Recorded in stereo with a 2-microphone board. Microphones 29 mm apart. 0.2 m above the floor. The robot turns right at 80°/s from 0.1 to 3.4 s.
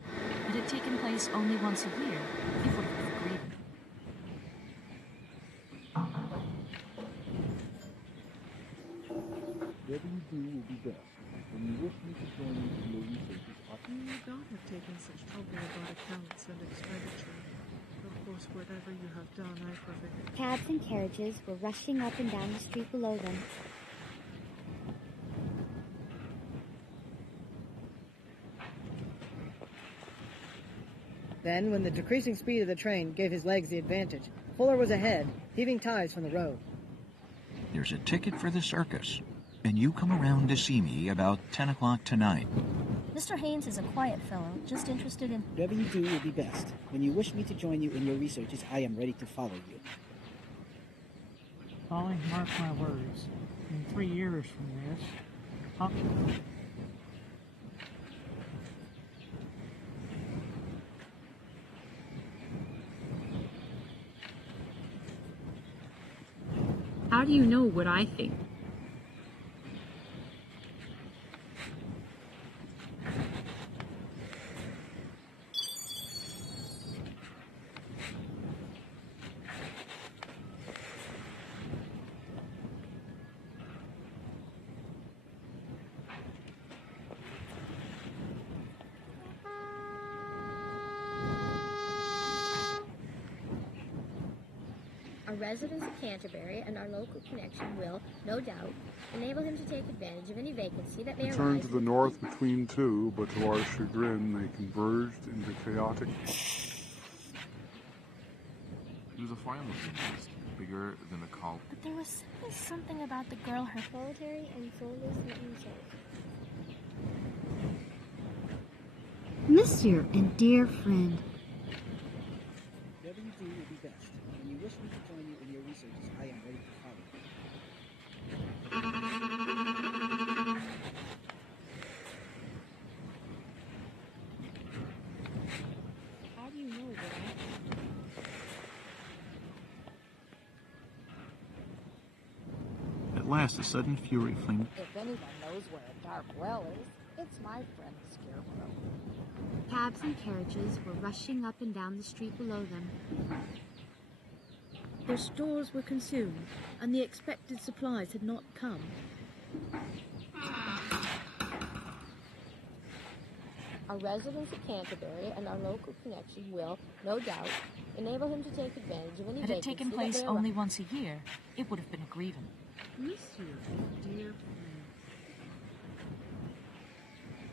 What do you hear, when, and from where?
0.5 s a woman speaking: 155° left; by 3.6 s 30° left
6.0 s a running tap: 65° right (ahead or behind)
9.8 s a man speaking: 75° right (ahead or behind)
13.9 s a woman speaking: 30° right (ahead or behind)
20.4 s a woman speaking: 65° left (ahead or behind)
31.4 s a man speaking: 65° left (ahead or behind)
37.7 s a man speaking: 10° left (ahead or behind)
43.1 s a woman speaking: centre (ahead or behind)
45.5 s a man speaking: 5° right (ahead or behind)
51.9 s a man speaking: 20° left (ahead or behind)
67.1 s a woman speaking: 55° right (ahead or behind)
75.5 s a chime: 5° right (ahead or behind)
87.2 s a child speaking: 75° left (ahead or behind)
89.4 s a trumpet: 20° right (ahead or behind)
95.3 s a woman speaking: 55° left (ahead or behind)
101.2 s a man speaking: 15° left (ahead or behind)
106.3 s frying: 25° right (ahead or behind)
109.2 s a man speaking: 30° right (ahead or behind)
111.7 s a woman speaking: 20° left (ahead or behind)
113.9 s a woman speaking: 50° right (ahead or behind)
119.5 s a woman speaking: 45° left (ahead or behind)
123.0 s a man speaking: 35° left (ahead or behind)
128.7 s a violin: centre (ahead or behind)
136.4 s a woman speaking: 45° right (ahead or behind)
143.2 s a man speaking: 45° right (ahead or behind)
144.8 s a woman speaking: 45° right (ahead or behind)
149.7 s a woman speaking: 25° left (ahead or behind)
155.1 s a woman speaking: 20° right (ahead or behind)
160.3 s a squeak: 50° right (ahead or behind)
163.9 s a woman speaking: 75° right (ahead or behind)
169.4 s a woman speaking: 35° right (ahead or behind)
173.0 s a woman speaking: 35° right (ahead or behind)